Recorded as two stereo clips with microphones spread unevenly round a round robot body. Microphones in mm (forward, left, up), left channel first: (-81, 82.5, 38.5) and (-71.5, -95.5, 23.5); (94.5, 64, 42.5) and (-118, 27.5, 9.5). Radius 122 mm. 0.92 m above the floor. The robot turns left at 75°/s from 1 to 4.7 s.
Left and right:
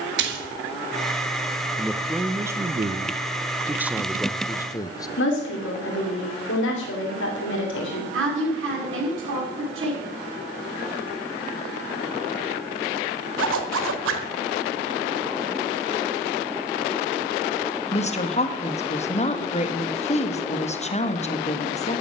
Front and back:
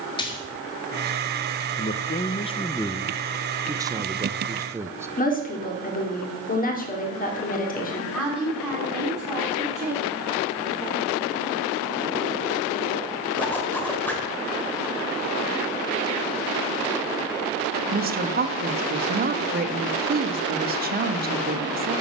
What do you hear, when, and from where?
0.2 s a splash: 65° right, 1.6 m
1.8 s a man speaking: 10° left, 0.8 m; by 5.1 s 150° left, 0.8 m
5.2 s a woman speaking: 60° left, 2.5 m
8.1 s a woman speaking: 85° right, 7 m
13.4 s a zipper: 70° right, 1.2 m
17.9 s a woman speaking: 145° left, 1.5 m